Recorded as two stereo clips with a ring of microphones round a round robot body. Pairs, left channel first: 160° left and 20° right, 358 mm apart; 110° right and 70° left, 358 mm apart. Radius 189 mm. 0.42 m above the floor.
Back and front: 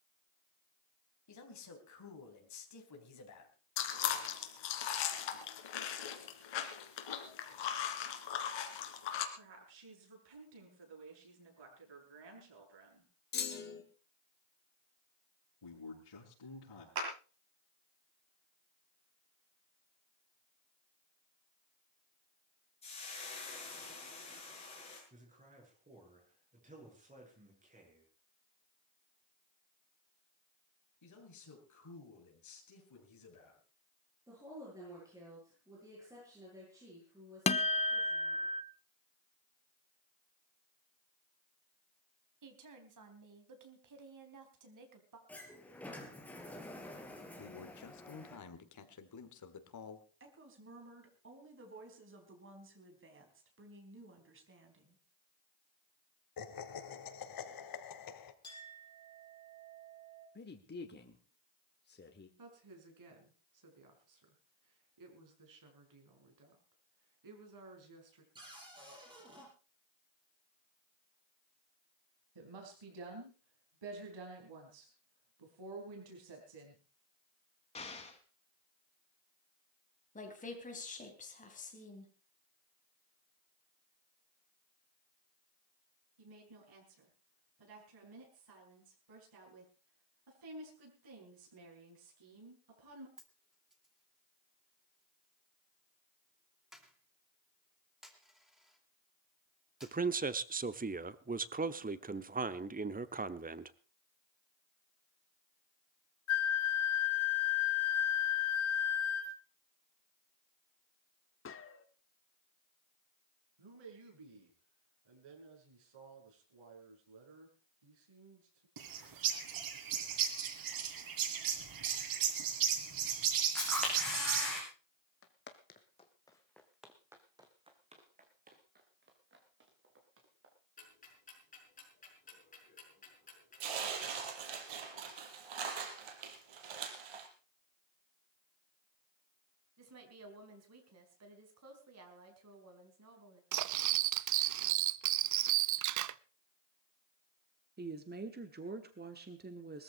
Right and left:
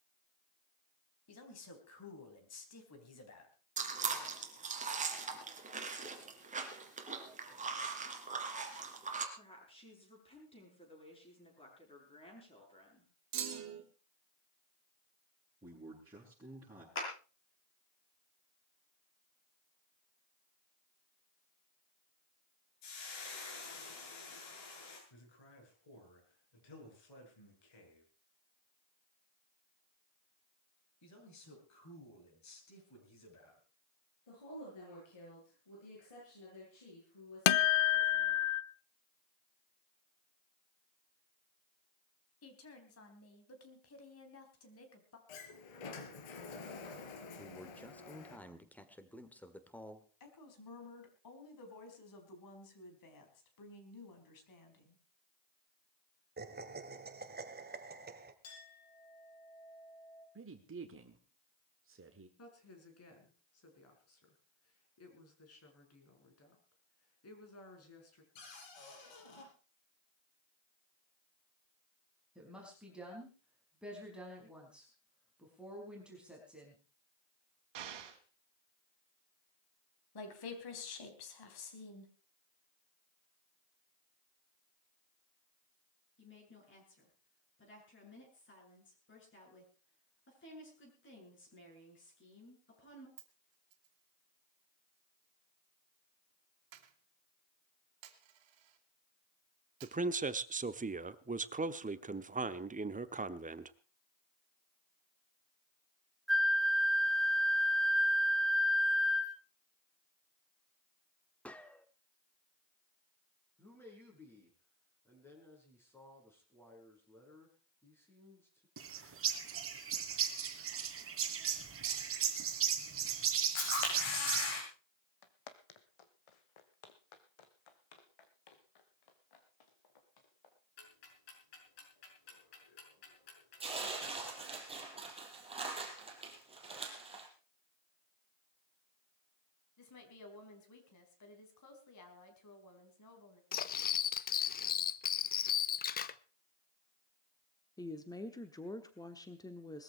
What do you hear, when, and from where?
1.3 s a man speaking: 160° right, 4 m
3.8 s chewing: 140° left, 2.5 m
9.3 s a woman speaking: 35° right, 8 m
13.3 s a clunk: 100° left, 2.5 m
15.6 s a man speaking: 145° left, 5.5 m
16.9 s a clap: 55° right, 7.5 m
22.8 s frying: 130° right, 8 m
25.1 s a man speaking: 95° right, 7.5 m
31.0 s a man speaking: 160° right, 7.5 m
34.3 s a woman speaking: 105° right, 9.5 m
37.5 s a guitar: 130° right, 0.9 m
42.4 s a woman speaking: 60° right, 3.5 m
45.3 s a sliding door: 115° right, 2.5 m
47.4 s a man speaking: 165° left, 2.0 m
50.2 s a woman speaking: 80° right, 4.5 m
56.4 s laughter: 130° left, 2 m
58.4 s a clink: 125° right, 9 m
60.4 s a man speaking: 105° left, 1.7 m
62.4 s a woman speaking: 60° right, 5.5 m
68.3 s a cupboard door: 100° right, 7 m
72.3 s a woman speaking: 20° right, 4.5 m
77.8 s an explosion: 85° left, 2 m
80.2 s a woman speaking: 135° right, 4 m
86.2 s a woman speaking: 55° right, 8 m
93.2 s a dropped coin: 65° left, 2.5 m
99.8 s a man speaking: 20° left, 0.9 m
106.3 s a flute: 155° left, 1.7 m
111.5 s a gunshot: 165° left, 1.3 m
113.6 s a man speaking: 30° right, 6.5 m
118.8 s a bird: 10° left, 2.5 m
123.5 s a camera shutter: 115° right, 6.5 m
125.2 s footsteps: 145° right, 1.8 m; by 130.5 s 80° right, 4.5 m
130.8 s ticking: 135° right, 6.5 m
133.6 s tearing paper: 10° right, 3 m
139.8 s a woman speaking: 70° right, 4 m
143.5 s cutlery clinking: 50° right, 0.6 m
147.8 s a woman speaking: 45° right, 1.4 m